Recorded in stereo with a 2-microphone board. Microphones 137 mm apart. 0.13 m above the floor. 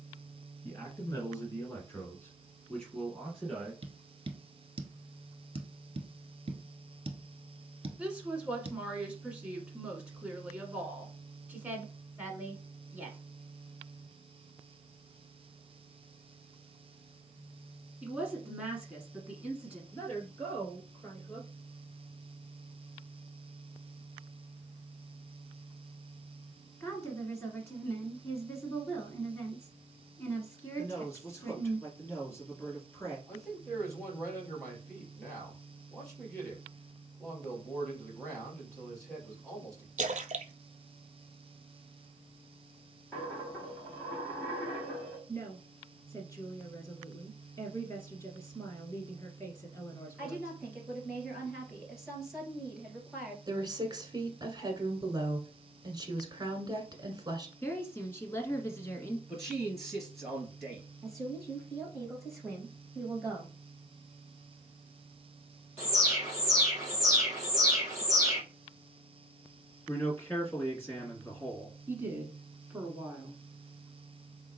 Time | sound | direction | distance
0.6 | a man speaking | 30° left (ahead or behind) | 1.9 m
3.8 | tapping | 45° right (ahead or behind) | 1.0 m
8.0 | a woman speaking | 10° right (ahead or behind) | 1.3 m
11.5 | a woman speaking | 15° right (ahead or behind) | 1.1 m
18.0 | a woman speaking | 10° right (ahead or behind) | 1.1 m
19.9 | a woman speaking | 20° left (ahead or behind) | 2.5 m
26.8 | a woman speaking | 20° left (ahead or behind) | 1.6 m
30.8 | a man speaking | 20° left (ahead or behind) | 2.0 m
33.3 | a man speaking | 5° left (ahead or behind) | 3 m
40.0 | a splash | 65° right (ahead or behind) | 0.5 m
43.1 | a dropped coin | 15° left (ahead or behind) | 3 m
45.3 | a woman speaking | 25° left (ahead or behind) | 1.4 m
50.2 | a woman speaking | centre (ahead or behind) | 2.0 m
53.5 | a woman speaking | 30° right (ahead or behind) | 1.2 m
57.6 | a woman speaking | 15° left (ahead or behind) | 1.4 m
59.3 | a man speaking | centre (ahead or behind) | 2.5 m
61.0 | a woman speaking | centre (ahead or behind) | 2.5 m
65.8 | an alarm | 5° right (ahead or behind) | 2.5 m
69.9 | a man speaking | 15° left (ahead or behind) | 1.7 m
71.9 | a woman speaking | 15° right (ahead or behind) | 1.0 m